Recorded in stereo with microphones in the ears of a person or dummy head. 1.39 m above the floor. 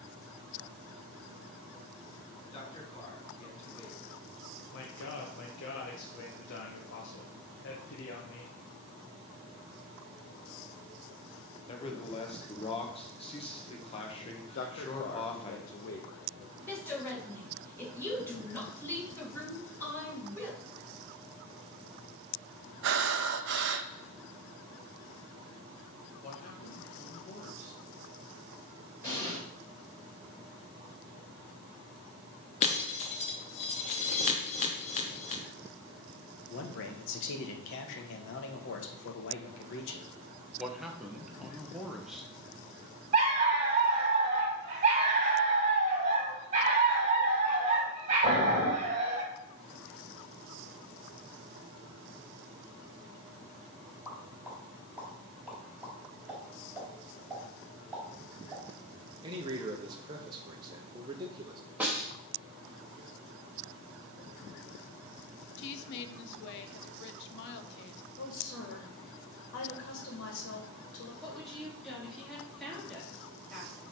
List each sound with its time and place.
2.5 s a man speaking: 35° left (ahead or behind), 3.5 m
4.7 s a man speaking: 65° left (ahead or behind), 1.1 m
11.7 s a man speaking: 35° left (ahead or behind), 1.5 m
14.5 s a man speaking: 55° left (ahead or behind), 1.0 m
16.6 s a woman speaking: 15° left (ahead or behind), 3 m
22.8 s breathing: 65° right (ahead or behind), 0.6 m
26.2 s a man speaking: 45° left (ahead or behind), 1.5 m
29.0 s an explosion: 15° left (ahead or behind), 4.5 m
32.6 s breaking glass: 40° left (ahead or behind), 1.1 m
36.5 s a man speaking: 65° left (ahead or behind), 1.4 m
40.6 s a man speaking: centre (ahead or behind), 0.9 m
43.1 s a dog barking: 35° right (ahead or behind), 2.0 m
48.2 s boiling: 5° left (ahead or behind), 3 m
54.0 s a pop: 10° right (ahead or behind), 3.5 m
59.2 s a man speaking: 25° right (ahead or behind), 0.9 m
61.8 s a snare drum: 5° right (ahead or behind), 1.7 m
65.6 s a woman speaking: 65° left (ahead or behind), 0.9 m
68.2 s a woman speaking: 75° left (ahead or behind), 2.0 m
71.2 s a woman speaking: centre (ahead or behind), 3 m